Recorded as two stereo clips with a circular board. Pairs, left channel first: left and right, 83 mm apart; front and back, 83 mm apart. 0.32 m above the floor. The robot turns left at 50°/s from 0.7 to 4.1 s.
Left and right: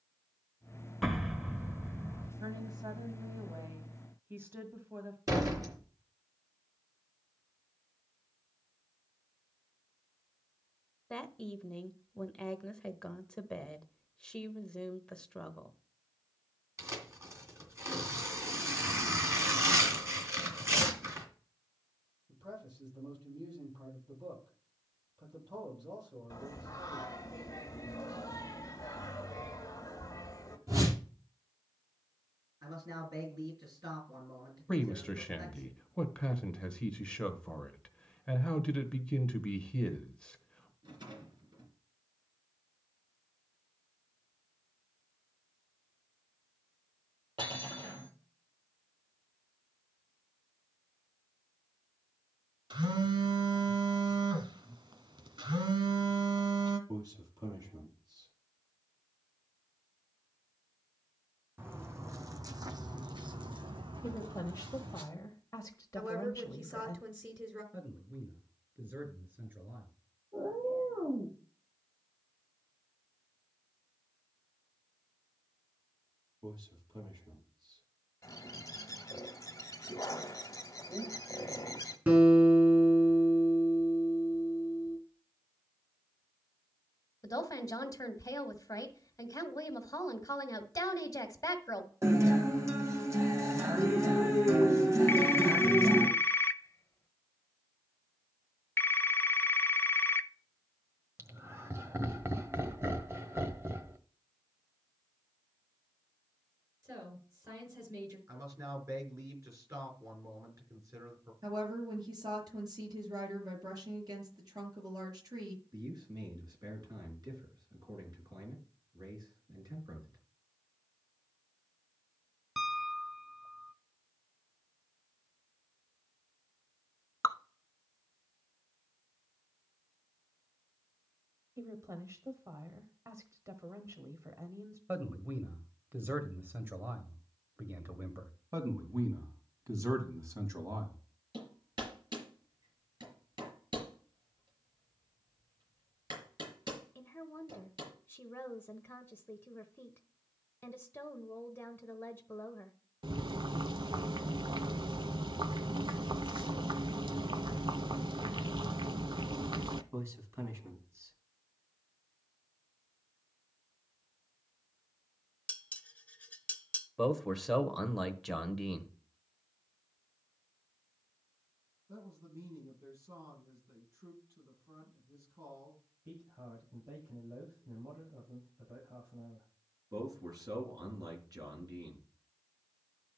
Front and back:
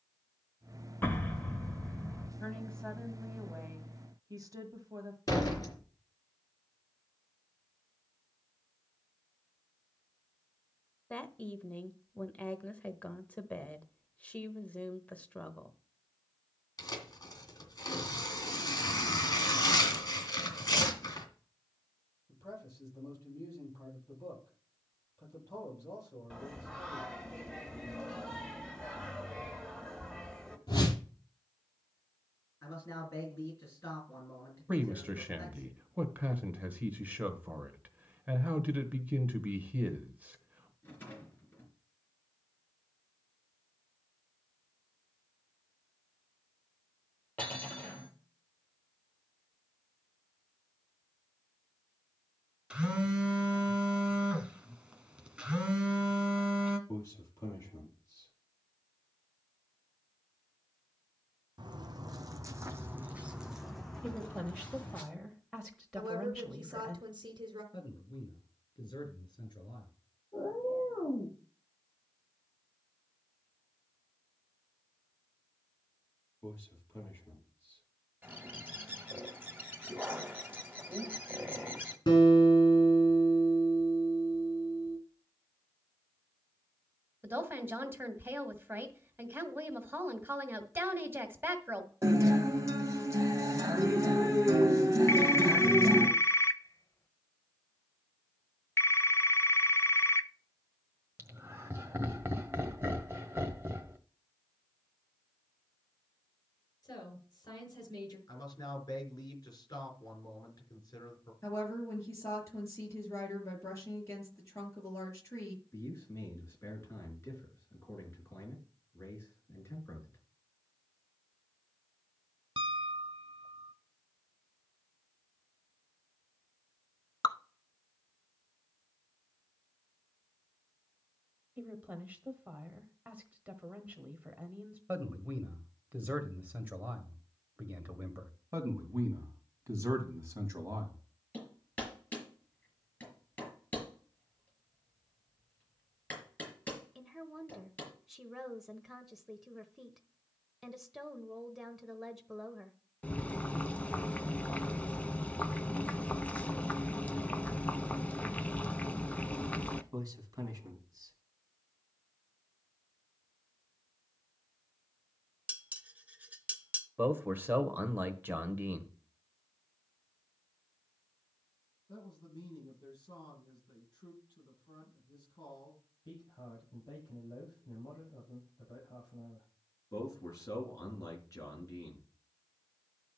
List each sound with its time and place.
1.0 s an explosion: 5° left, 1.6 m; by 2.3 s 60° right, 1.6 m
2.4 s a woman speaking: 60° right, 2 m; by 5.2 s 145° right, 2 m
5.3 s a door slam: 45° right, 4 m
11.1 s a woman speaking: 30° left, 0.9 m
16.8 s tearing paper: 40° right, 2.5 m
22.3 s a man speaking: 55° right, 8.5 m
26.3 s singing: 80° left, 1.7 m
30.7 s a whoosh: 40° right, 3 m
32.6 s a man speaking: 55° right, 4.5 m
34.7 s a man speaking: 145° left, 1.1 m
40.8 s a rattle: 65° right, 3.5 m
47.4 s cutlery clinking: 70° right, 5 m
52.7 s a phone buzzing: 105° right, 1.4 m
56.9 s a man speaking: 55° right, 6.5 m
61.6 s footsteps: 155° right, 1.3 m; by 65.0 s 70° right, 1.8 m
64.0 s a woman speaking: 95° left, 1.3 m
66.0 s a woman speaking: 150° right, 3 m
67.7 s a man speaking: 25° right, 5 m
70.3 s a cat meowing: 45° right, 3.5 m
76.4 s a man speaking: 60° right, 5 m
78.2 s a bird: 120° left, 2.0 m
82.1 s a guitar: 25° right, 4 m
87.2 s a woman speaking: 120° left, 1.7 m
92.0 s a guitar: 135° right, 2.5 m
95.1 s a phone ringing: 40° left, 0.6 m
101.2 s laughter: 130° right, 1.5 m
106.8 s a woman speaking: 40° right, 5.5 m
108.3 s a man speaking: 40° right, 4.5 m
111.4 s a woman speaking: 55° right, 5.5 m
115.7 s a man speaking: 60° right, 5 m
122.6 s a piano: straight behind, 0.5 m
127.2 s dripping: 35° left, 0.7 m
131.6 s a woman speaking: 120° right, 1.3 m
134.9 s a man speaking: 130° right, 1.8 m
138.5 s a man speaking: 130° right, 2.5 m
141.3 s hammering: 70° right, 5.5 m
146.9 s a woman speaking: 95° left, 1.0 m
153.0 s boiling: 75° right, 0.6 m
159.9 s a man speaking: 145° right, 2.5 m
165.5 s dishes clattering: 130° left, 0.6 m
167.0 s a man speaking: 175° left, 1.1 m
171.9 s a man speaking: 40° right, 8.5 m
176.1 s a man speaking: 40° right, 7 m
179.9 s a man speaking: 50° right, 3.5 m